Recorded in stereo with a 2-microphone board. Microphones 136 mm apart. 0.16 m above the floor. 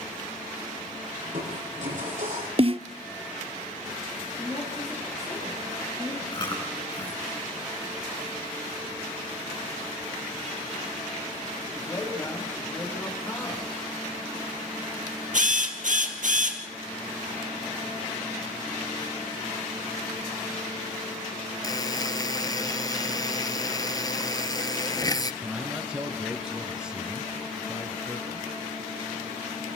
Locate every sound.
1.2 s crushing: 60° right (ahead or behind), 6 m
2.6 s a snare drum: 40° right (ahead or behind), 0.5 m
4.4 s a woman speaking: centre (ahead or behind), 6.5 m
6.3 s chewing: 30° left (ahead or behind), 10 m
11.7 s a man speaking: 15° left (ahead or behind), 8 m
15.3 s a drill: 65° right (ahead or behind), 3 m
21.6 s a buzzer: 25° left (ahead or behind), 0.8 m
25.4 s a man speaking: 5° right (ahead or behind), 2.5 m